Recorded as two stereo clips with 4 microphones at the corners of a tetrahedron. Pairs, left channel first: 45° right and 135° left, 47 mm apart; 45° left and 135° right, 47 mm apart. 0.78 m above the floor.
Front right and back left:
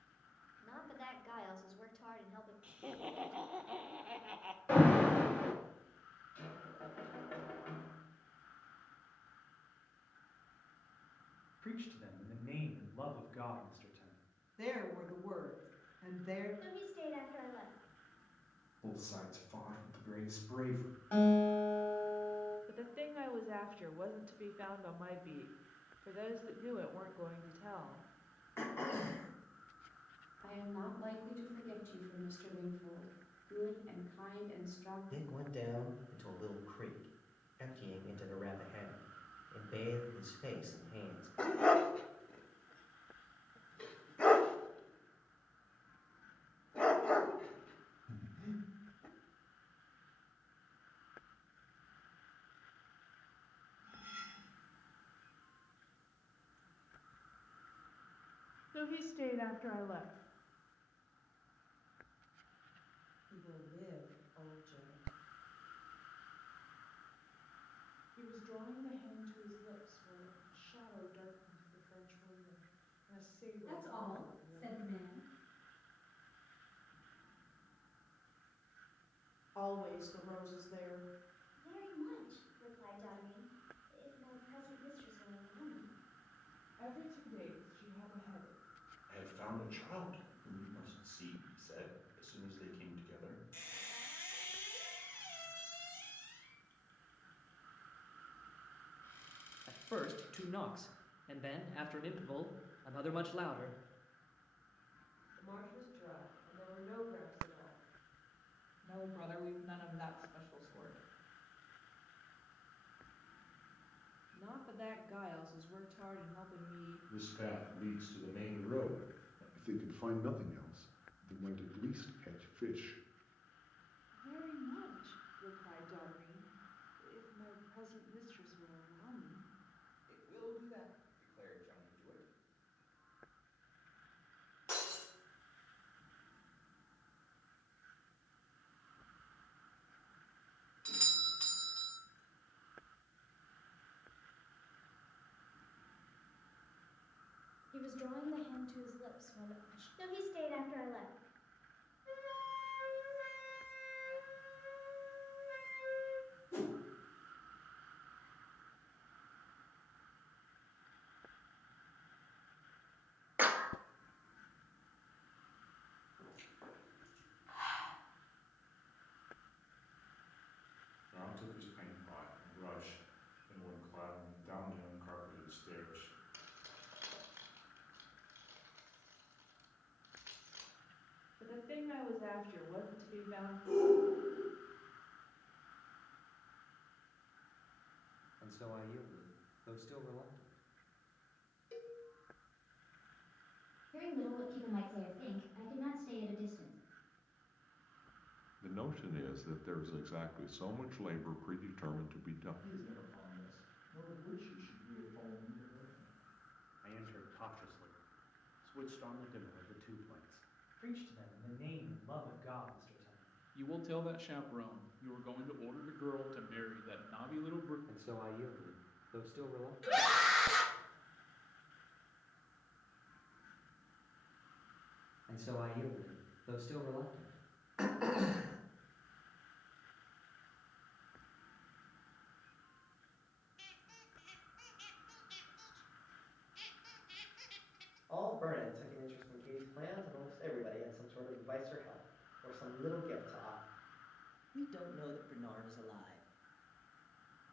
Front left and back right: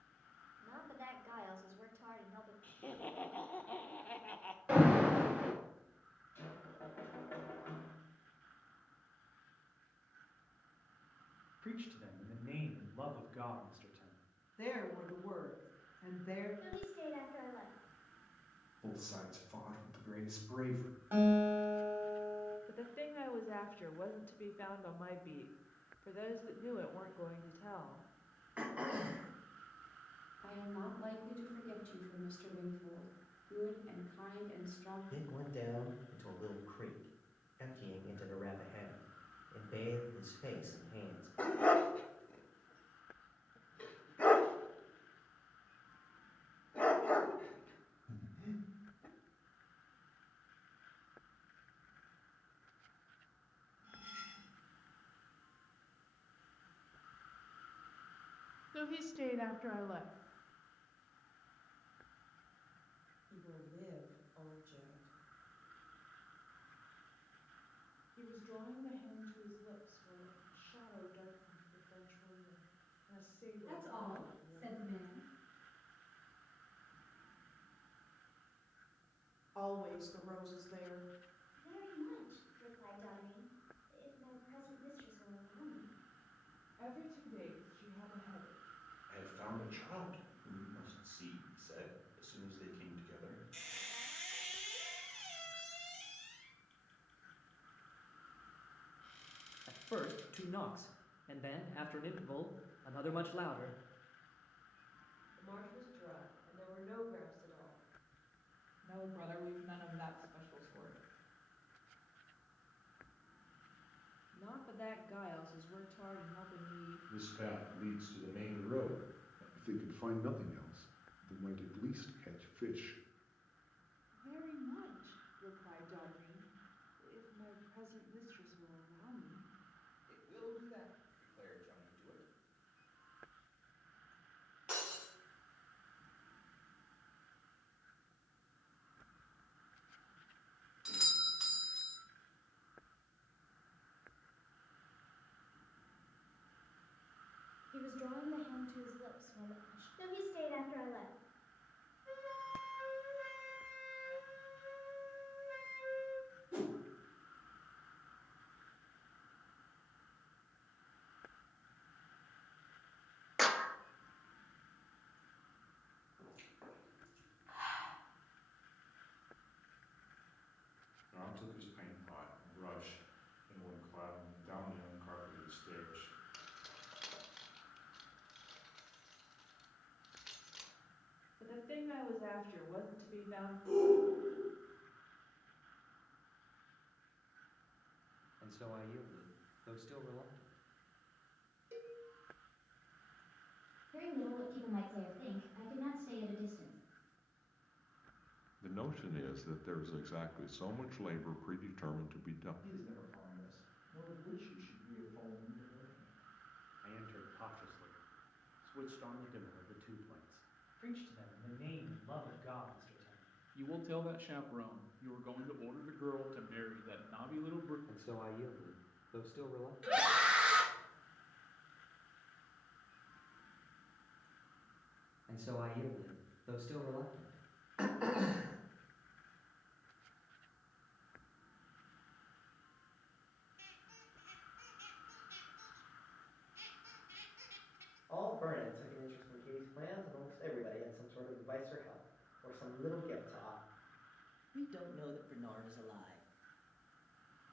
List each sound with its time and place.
0.6 s a woman speaking: 125° right, 1.1 m
2.6 s laughter: 80° left, 0.7 m
4.7 s an alarm: 85° right, 1.6 m
6.3 s knocking: 5° left, 1.1 m
11.6 s a man speaking: 85° right, 1.3 m
14.6 s a woman speaking: 55° left, 1.3 m
16.6 s a woman speaking: 5° left, 3 m
18.8 s a man speaking: 55° right, 2.5 m
21.1 s a guitar: 90° right, 2 m
22.7 s a woman speaking: 80° left, 0.7 m
28.6 s throat clearing: 75° right, 1.2 m
30.4 s a woman speaking: 15° right, 2.5 m
35.1 s a man speaking: 5° left, 2 m
41.4 s a dog barking: 5° left, 0.7 m
48.1 s breathing: 10° left, 2 m
53.8 s cutlery clinking: straight behind, 0.9 m
58.7 s a woman speaking: 50° right, 0.7 m
63.3 s a woman speaking: 95° right, 3 m
68.2 s a woman speaking: 15° left, 1.5 m
73.7 s a woman speaking: 100° right, 3.5 m
79.5 s a woman speaking: 50° right, 2.5 m
81.5 s a woman speaking: 5° left, 3 m
86.8 s a woman speaking: 50° right, 2.5 m
89.1 s a man speaking: 95° right, 2.5 m
93.5 s a squeak: 30° right, 1.3 m
99.7 s a man speaking: 30° left, 0.7 m
105.4 s a woman speaking: 30° right, 3 m
108.8 s a woman speaking: 110° right, 1.5 m
114.3 s a woman speaking: 75° left, 0.7 m
117.1 s a man speaking: 85° right, 0.9 m
119.5 s a man speaking: 175° right, 0.9 m
124.1 s a woman speaking: 120° right, 1.1 m
130.1 s a man speaking: 30° right, 2.5 m
134.7 s breaking glass: 65° right, 4 m
140.8 s a doorbell: 70° right, 1.0 m
147.7 s a woman speaking: 125° right, 1.5 m
150.0 s a woman speaking: 40° left, 1.1 m
152.1 s a flute: 45° right, 3.5 m
156.5 s a whoosh: 75° right, 2.5 m
163.4 s a clap: 135° left, 0.6 m
166.2 s a pop: 80° right, 3 m
171.1 s a man speaking: 15° right, 2.0 m
176.3 s keys jangling: 140° left, 0.9 m
181.4 s a woman speaking: 5° right, 2.0 m
183.7 s a shout: 35° right, 3.5 m
188.4 s a man speaking: 55° right, 1.1 m
191.7 s a cowbell: 100° right, 0.8 m
193.9 s a woman speaking: 100° right, 1.8 m
198.6 s a man speaking: 100° left, 0.5 m
202.6 s a man speaking: 55° right, 4 m
206.8 s a man speaking: 100° right, 1.1 m
210.8 s a man speaking: 20° right, 2.5 m
213.6 s a man speaking: 140° right, 0.8 m
217.9 s a man speaking: 80° left, 0.7 m
219.8 s a scream: 150° right, 0.8 m
225.3 s a man speaking: 80° right, 1.2 m
227.8 s throat clearing: 170° right, 0.9 m
233.6 s a squeak: 135° right, 0.7 m
238.1 s a man speaking: 25° left, 1.5 m
244.5 s a man speaking: 105° right, 0.9 m